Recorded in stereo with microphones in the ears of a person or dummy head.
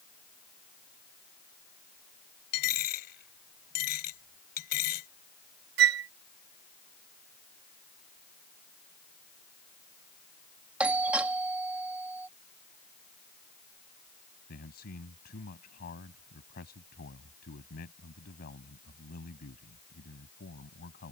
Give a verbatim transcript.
They have seen too much hard, repressive toil to admit of the development of lily beauty, either in form or color.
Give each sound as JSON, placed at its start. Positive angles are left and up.
{"t": 2.5, "sound": "a dropped coin", "side_deg": 55}
{"t": 5.8, "sound": "a flute", "side_deg": -65}
{"t": 10.8, "sound": "a doorbell", "side_deg": -5}
{"t": 14.5, "sound": "a man speaking", "side_deg": 50}